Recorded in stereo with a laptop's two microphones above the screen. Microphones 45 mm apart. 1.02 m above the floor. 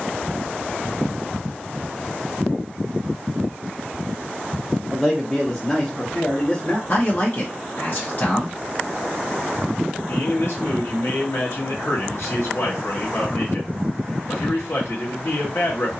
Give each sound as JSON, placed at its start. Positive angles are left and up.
{"t": 4.9, "sound": "a man speaking", "side_deg": 0, "distance_m": 0.7}
{"t": 6.9, "sound": "a man speaking", "side_deg": 40, "distance_m": 1.1}
{"t": 10.1, "sound": "a man speaking", "side_deg": 70, "distance_m": 1.6}